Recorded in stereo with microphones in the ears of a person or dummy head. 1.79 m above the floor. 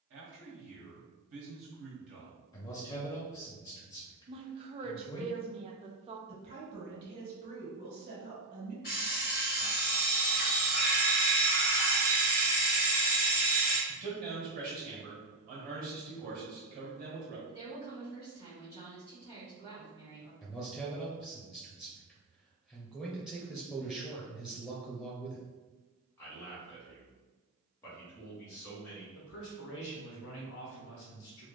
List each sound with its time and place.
0.1 s a man speaking: 70° right (ahead or behind), 1.7 m
2.5 s a man speaking: 20° left (ahead or behind), 0.7 m
4.3 s a woman speaking: 30° right (ahead or behind), 0.6 m
6.3 s a woman speaking: 35° right (ahead or behind), 1.6 m
8.8 s an alarm clock: 45° left (ahead or behind), 1.7 m
13.9 s a man speaking: 45° right (ahead or behind), 1.5 m
17.5 s a woman speaking: 20° right (ahead or behind), 1.2 m
20.4 s a man speaking: centre (ahead or behind), 0.6 m
26.2 s a man speaking: 15° left (ahead or behind), 1.0 m
29.1 s a man speaking: 65° left (ahead or behind), 0.9 m